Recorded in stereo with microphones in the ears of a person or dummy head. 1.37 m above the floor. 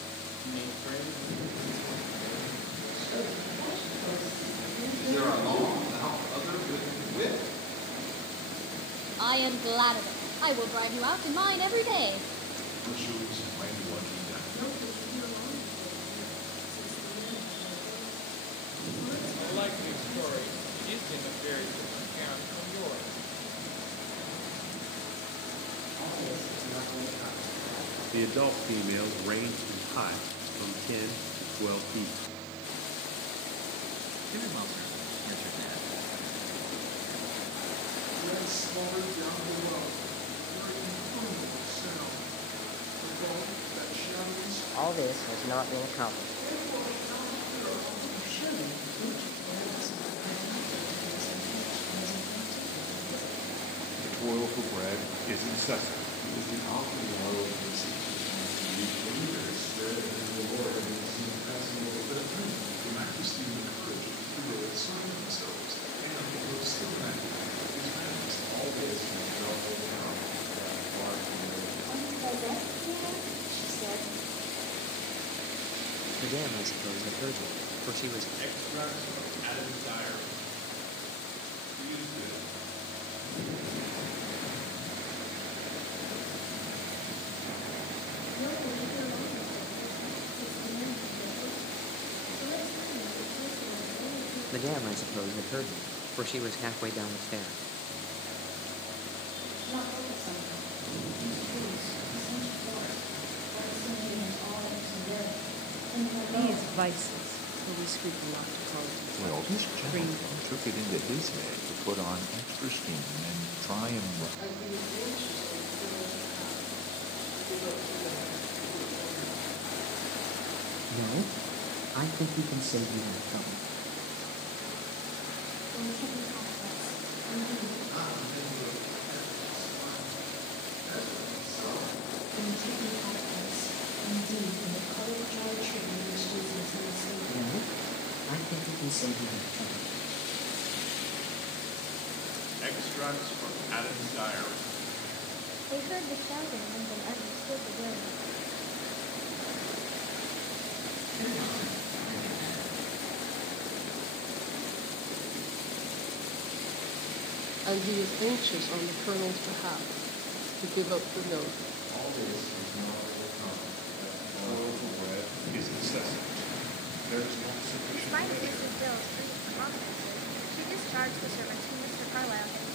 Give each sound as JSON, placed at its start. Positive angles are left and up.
{"t": 0.4, "sound": "a man speaking", "side_deg": 80, "distance_m": 4.0}
{"t": 2.8, "sound": "a woman speaking", "side_deg": -75, "distance_m": 8.5}
{"t": 5.0, "sound": "a man speaking", "side_deg": -10, "distance_m": 5.5}
{"t": 9.2, "sound": "a woman speaking", "side_deg": -25, "distance_m": 0.6}
{"t": 12.8, "sound": "a man speaking", "side_deg": -5, "distance_m": 4.5}
{"t": 14.5, "sound": "a woman speaking", "side_deg": 85, "distance_m": 3.0}
{"t": 19.4, "sound": "a woman speaking", "side_deg": 45, "distance_m": 1.7}
{"t": 25.9, "sound": "a man speaking", "side_deg": -65, "distance_m": 3.0}
{"t": 28.1, "sound": "a man speaking", "side_deg": -80, "distance_m": 0.7}
{"t": 34.3, "sound": "a man speaking", "side_deg": -60, "distance_m": 0.8}
{"t": 38.2, "sound": "a woman speaking", "side_deg": -90, "distance_m": 2.5}
{"t": 44.7, "sound": "a man speaking", "side_deg": 20, "distance_m": 0.6}
{"t": 46.4, "sound": "a woman speaking", "side_deg": -85, "distance_m": 8.5}
{"t": 48.0, "sound": "a woman speaking", "side_deg": 85, "distance_m": 6.0}
{"t": 54.0, "sound": "a man speaking", "side_deg": -10, "distance_m": 1.5}
{"t": 56.2, "sound": "a man speaking", "side_deg": 45, "distance_m": 3.5}
{"t": 59.0, "sound": "a man speaking", "side_deg": -85, "distance_m": 10.0}
{"t": 62.1, "sound": "a man speaking", "side_deg": -25, "distance_m": 3.5}
{"t": 68.5, "sound": "a man speaking", "side_deg": -85, "distance_m": 4.5}
{"t": 71.9, "sound": "a woman speaking", "side_deg": -20, "distance_m": 4.0}
{"t": 76.2, "sound": "a man speaking", "side_deg": -15, "distance_m": 0.6}
{"t": 78.4, "sound": "a man speaking", "side_deg": -45, "distance_m": 4.0}
{"t": 81.8, "sound": "a man speaking", "side_deg": -75, "distance_m": 3.5}
{"t": 88.3, "sound": "a woman speaking", "side_deg": 60, "distance_m": 6.5}
{"t": 94.5, "sound": "a man speaking", "side_deg": -5, "distance_m": 0.5}
{"t": 99.5, "sound": "a woman speaking", "side_deg": -35, "distance_m": 3.5}
{"t": 106.3, "sound": "a woman speaking", "side_deg": -50, "distance_m": 0.5}
{"t": 109.2, "sound": "a man speaking", "side_deg": -15, "distance_m": 0.7}
{"t": 114.4, "sound": "a woman speaking", "side_deg": 15, "distance_m": 5.5}
{"t": 120.9, "sound": "a man speaking", "side_deg": -70, "distance_m": 0.7}
{"t": 125.7, "sound": "a woman speaking", "side_deg": -10, "distance_m": 3.0}
{"t": 127.8, "sound": "a man speaking", "side_deg": -70, "distance_m": 9.0}
{"t": 132.3, "sound": "a woman speaking", "side_deg": 25, "distance_m": 7.5}
{"t": 137.3, "sound": "a man speaking", "side_deg": 40, "distance_m": 1.5}
{"t": 142.6, "sound": "a man speaking", "side_deg": 0, "distance_m": 2.5}
{"t": 145.7, "sound": "a woman speaking", "side_deg": -15, "distance_m": 0.9}
{"t": 151.2, "sound": "a man speaking", "side_deg": -65, "distance_m": 7.5}
{"t": 157.7, "sound": "a woman speaking", "side_deg": -25, "distance_m": 0.6}
{"t": 161.9, "sound": "a man speaking", "side_deg": -70, "distance_m": 4.5}
{"t": 164.2, "sound": "a man speaking", "side_deg": -50, "distance_m": 1.7}
{"t": 167.9, "sound": "a woman speaking", "side_deg": -60, "distance_m": 0.6}